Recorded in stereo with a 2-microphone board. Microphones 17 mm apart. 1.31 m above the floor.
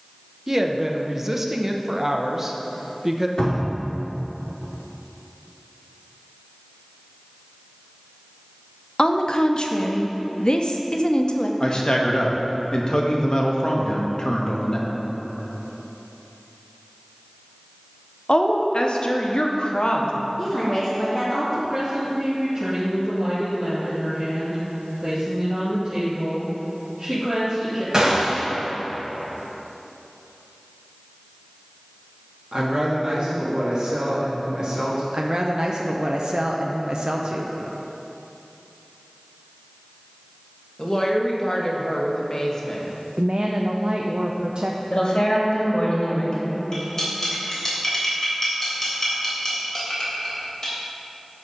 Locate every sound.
0.5 s a woman speaking: 20° right (ahead or behind), 0.8 m
3.4 s a cupboard door: 45° left (ahead or behind), 2.5 m
9.0 s a woman speaking: 50° left (ahead or behind), 0.8 m
11.6 s a man speaking: 50° left (ahead or behind), 1.3 m
18.3 s a woman speaking: 60° left (ahead or behind), 1.0 m
20.4 s a woman speaking: centre (ahead or behind), 3 m
21.7 s a woman speaking: 40° right (ahead or behind), 3 m
27.9 s a gunshot: 45° right (ahead or behind), 2.5 m
32.5 s a woman speaking: 60° right (ahead or behind), 2 m
35.1 s a woman speaking: 55° right (ahead or behind), 0.7 m
40.8 s a woman speaking: 30° left (ahead or behind), 1.3 m
43.2 s a woman speaking: 75° right (ahead or behind), 0.6 m
44.9 s a woman speaking: 55° left (ahead or behind), 2.5 m
46.7 s cutlery clinking: 25° left (ahead or behind), 3 m